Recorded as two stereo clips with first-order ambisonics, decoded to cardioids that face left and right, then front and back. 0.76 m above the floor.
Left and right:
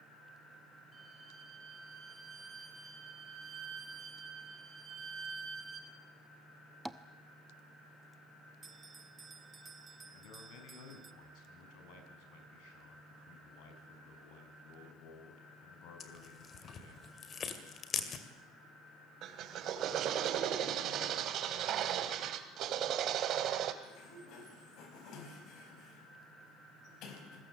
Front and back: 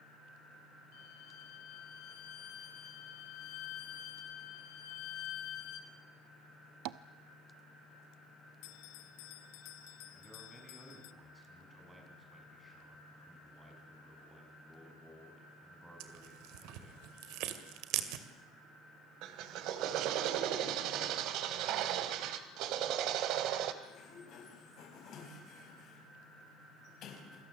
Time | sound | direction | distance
0.9 | a violin | 20° right | 3 m
6.8 | tapping | straight behind | 0.7 m
8.6 | a bell | 15° right | 1.0 m
10.1 | a man speaking | 100° left | 6 m
16.0 | tearing paper | 155° left | 2 m
19.2 | a drill | 140° right | 1.8 m
23.8 | a sliding door | 50° left | 4.5 m